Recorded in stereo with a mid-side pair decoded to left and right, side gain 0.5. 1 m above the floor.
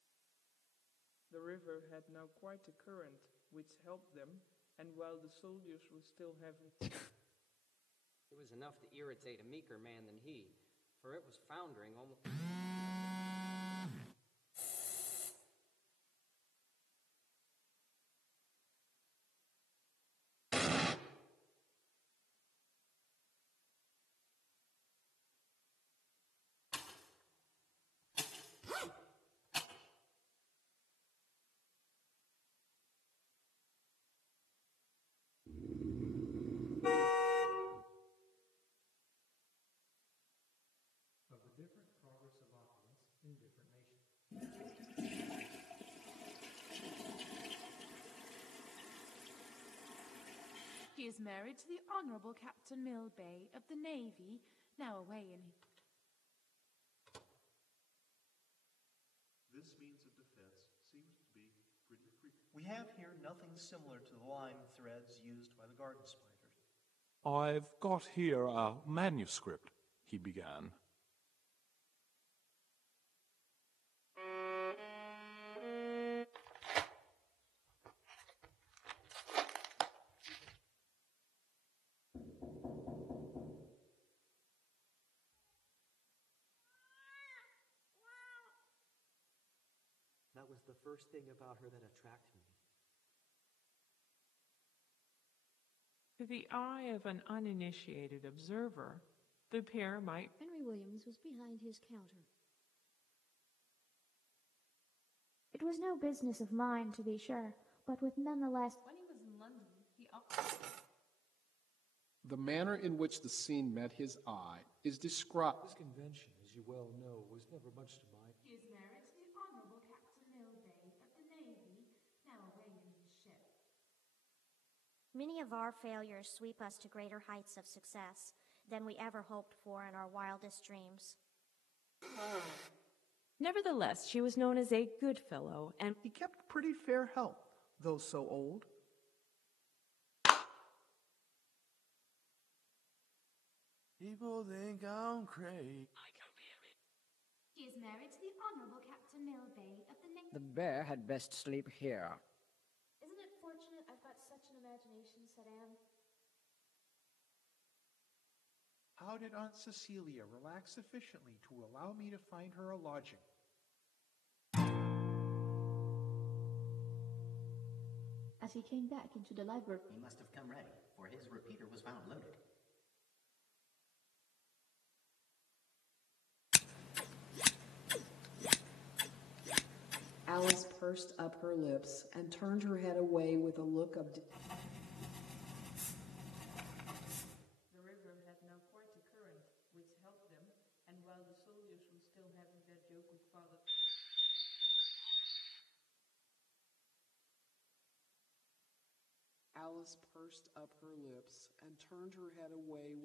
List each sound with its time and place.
1.3 s a woman speaking: 60° left, 1.4 m
6.8 s breathing: 50° left, 0.8 m
8.3 s a man speaking: 10° left, 3 m
12.2 s a phone buzzing: straight ahead, 0.6 m
14.6 s a hiss: 70° left, 4 m
20.5 s an explosion: 20° right, 2 m
26.7 s a pop: 30° left, 4.5 m
28.6 s a zipper: 25° right, 2.5 m
35.5 s snoring: 30° right, 1.3 m
36.8 s a car horn: 60° left, 9 m
41.3 s a man speaking: 60° left, 9 m
44.3 s a toilet flushing: 45° left, 7 m
51.0 s a woman speaking: 30° left, 1.4 m
55.6 s a microwave: 25° right, 2 m
59.5 s a man speaking: 50° left, 10 m
62.5 s a man speaking: 25° left, 5 m
67.2 s a man speaking: 30° right, 0.6 m
74.2 s a violin: 20° right, 0.7 m
76.3 s tearing paper: 50° right, 0.7 m
82.1 s knocking: 35° left, 6.5 m
85.3 s a cat meowing: 30° left, 5 m
90.3 s a man speaking: 40° right, 2.5 m
96.2 s a woman speaking: 65° left, 0.9 m
100.4 s a woman speaking: 5° left, 1.3 m
105.5 s a woman speaking: 5° left, 1.1 m
108.8 s a woman speaking: 55° left, 5.5 m
110.3 s a drawer: 65° right, 1.6 m
112.2 s a man speaking: 35° right, 1.4 m
115.6 s a man speaking: 50° right, 3.5 m
118.4 s a woman speaking: 40° left, 8.5 m
125.1 s a woman speaking: 50° right, 1.0 m
132.0 s a cough: 20° right, 2.5 m
133.4 s a woman speaking: 60° left, 0.7 m
136.0 s a woman speaking: 60° right, 1.1 m
140.2 s a clap: 50° left, 0.6 m
144.0 s singing: 30° right, 0.6 m
146.0 s whispering: 30° left, 1.1 m
147.6 s a woman speaking: 55° left, 9 m
150.3 s a man speaking: 40° left, 0.5 m
153.0 s a woman speaking: 45° left, 5 m
159.0 s a man speaking: 60° left, 1.4 m
164.5 s a guitar: 35° left, 5 m
168.4 s a woman speaking: 55° right, 1.6 m
169.9 s a man speaking: 50° left, 8.5 m
176.5 s scissors: 50° left, 0.6 m
180.3 s a woman speaking: 65° left, 2.0 m
184.3 s writing: 40° left, 6 m
187.7 s a woman speaking: 70° left, 7.5 m
193.7 s a bird: 15° left, 4 m
199.6 s a woman speaking: 20° left, 2 m